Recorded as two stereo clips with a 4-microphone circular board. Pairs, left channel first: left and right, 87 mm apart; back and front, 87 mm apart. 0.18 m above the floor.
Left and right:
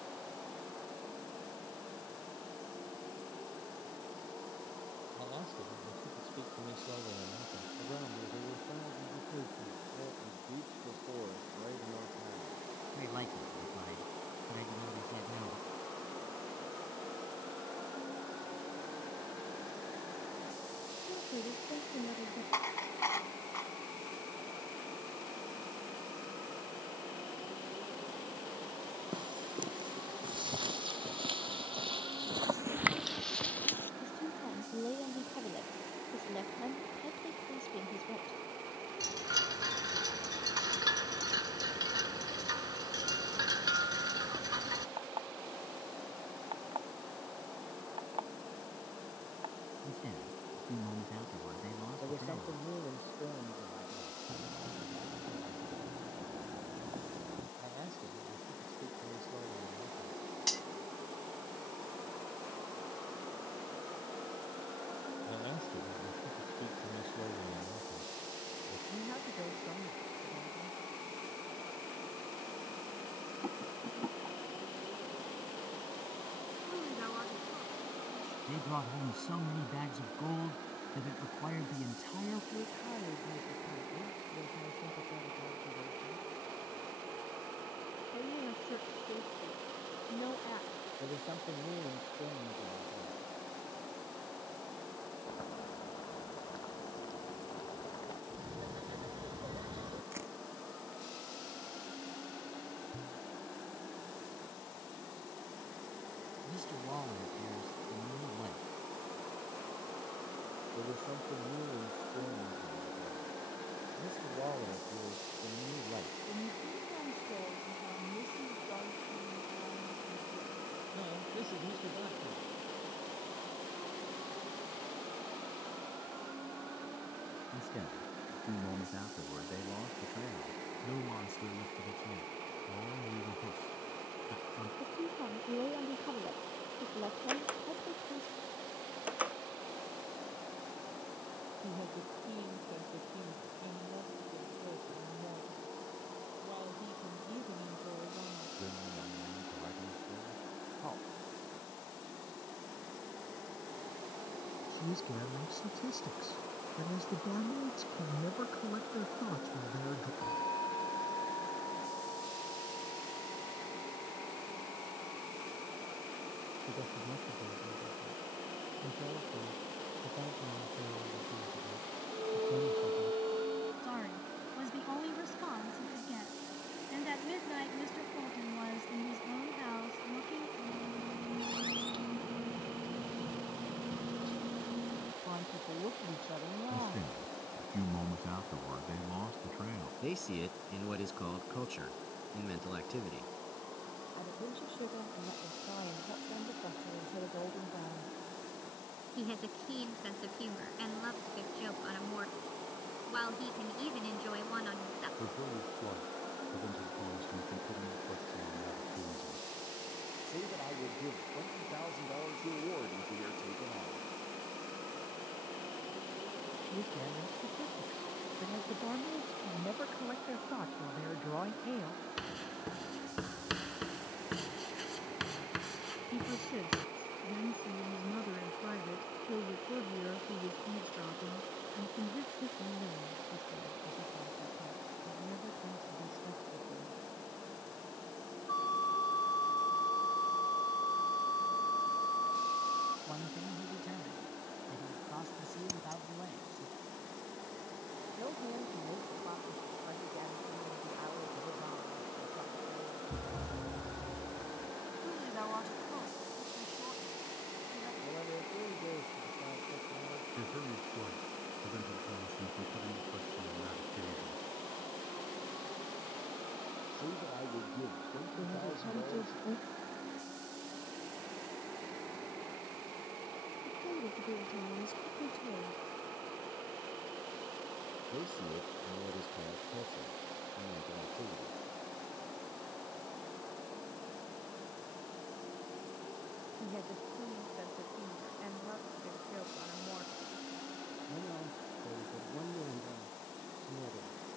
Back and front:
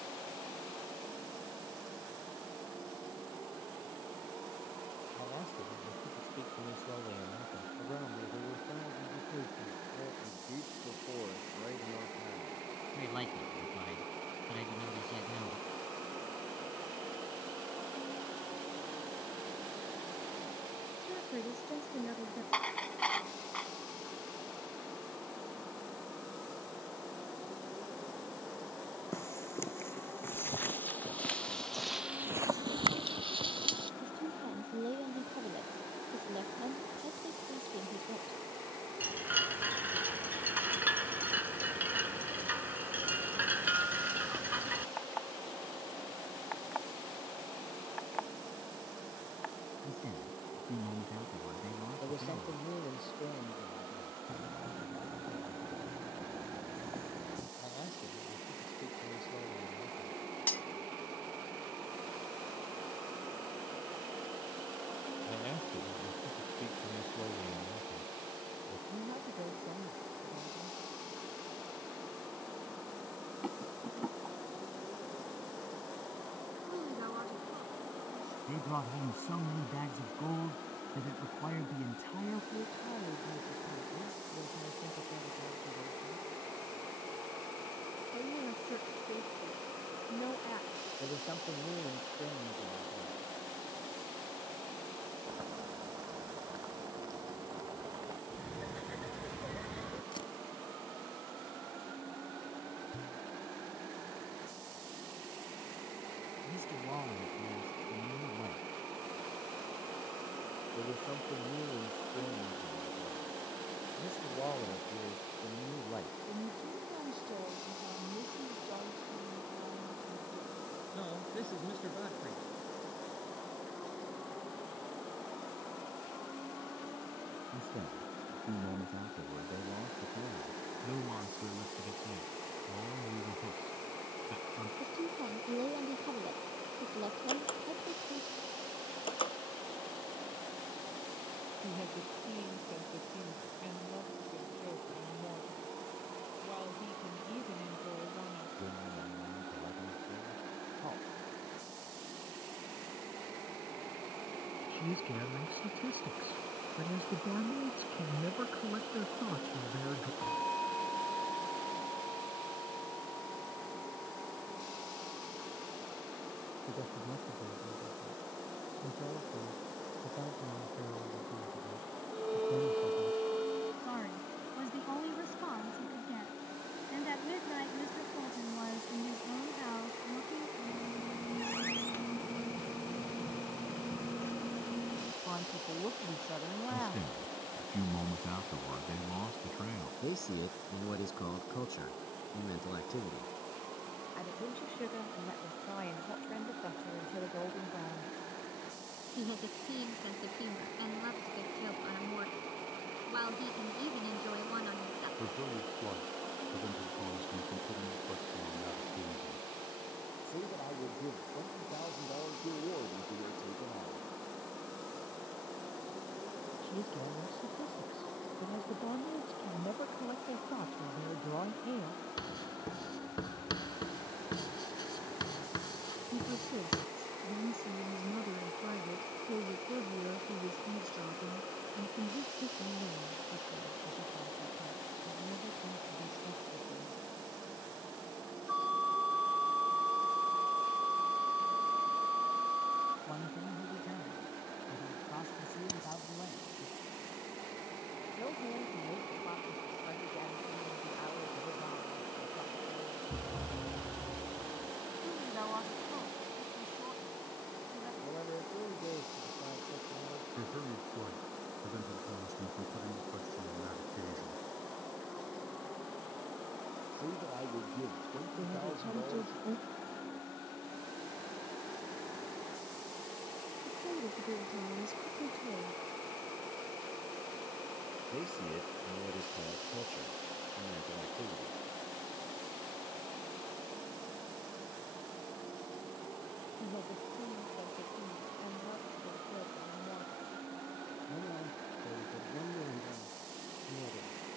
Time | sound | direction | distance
5.2 | a man speaking | 120° right | ?
7.8 | a man speaking | 125° left | ?
10.2 | a man speaking | 60° right | ?
12.9 | a man speaking | 95° right | ?
21.0 | a woman speaking | 95° left | ?
22.5 | dishes clattering | 110° left | ?
29.1 | footsteps | 120° right | ?
34.0 | a woman speaking | 10° left | ?
39.0 | a chime | 65° right | ?
45.0 | an alarm clock | 100° right | ?
49.8 | a man speaking | 20° left | ?
52.0 | a man speaking | 155° left | ?
54.3 | boiling | 65° right | ?
57.6 | a man speaking | 140° right | ?
60.5 | cutlery clinking | 170° left | ?
65.3 | a man speaking | 110° left | ?
68.9 | a woman speaking | 5° left | ?
73.4 | a rattle | 75° right | ?
76.7 | a woman speaking | 5° right | ?
78.5 | a man speaking | 165° left | ?
82.5 | a woman speaking | 155° left | ?
88.1 | a woman speaking | 130° left | ?
91.0 | a man speaking | 115° right | ?
95.3 | boiling | 50° left | ?
98.3 | laughter | 80° right | ?
100.1 | a camera shutter | 155° right | ?
102.9 | a pop | 165° left | ?
106.5 | a man speaking | 25° right | ?
110.8 | a man speaking | 110° right | ?
114.0 | a man speaking | 115° right | ?
116.3 | a woman speaking | 20° left | ?
120.9 | a man speaking | 105° right | ?
127.5 | a man speaking | 5° right | ?
130.8 | a man speaking | 55° left | ?
134.8 | a woman speaking | 30° right | ?
137.3 | a door slam | 165° right | ?
141.6 | a woman speaking | 80° right | ?
148.6 | a man speaking | straight ahead | ?
154.7 | a man speaking | 65° left | ?
160.2 | a bell | 110° left | ?
166.6 | a man speaking | 130° right | ?
172.1 | a violin | 80° right | ?
173.8 | a woman speaking | 170° right | ?
180.6 | a squeak | 115° right | ?
185.2 | a woman speaking | 100° right | ?
186.7 | a man speaking | 125° right | ?
190.0 | a man speaking | straight behind | ?
194.2 | a woman speaking | 105° left | ?
199.2 | a woman speaking | 5° left | ?
205.2 | a man speaking | 75° left | ?
210.2 | a man speaking | 170° left | ?
216.6 | a man speaking | 170° left | ?
222.2 | writing | straight behind | ?
226.1 | a woman speaking | 20° right | ?
232.6 | a woman speaking | 140° left | ?
238.5 | a flute | 75° left | ?
243.1 | a man speaking | 175° right | ?
245.7 | scissors | 145° right | ?
248.2 | a woman speaking | 135° right | ?
253.1 | a thud | 105° right | ?
255.0 | a woman speaking | 10° right | ?
258.0 | a man speaking | 135° left | ?
260.4 | a man speaking | 35° right | ?
266.9 | a man speaking | 75° left | ?
268.4 | a woman speaking | 40° left | ?
273.6 | a woman speaking | 80° left | ?
278.1 | a man speaking | 80° right | ?
286.6 | a woman speaking | 170° right | ?
291.1 | a woman speaking | 150° left | ?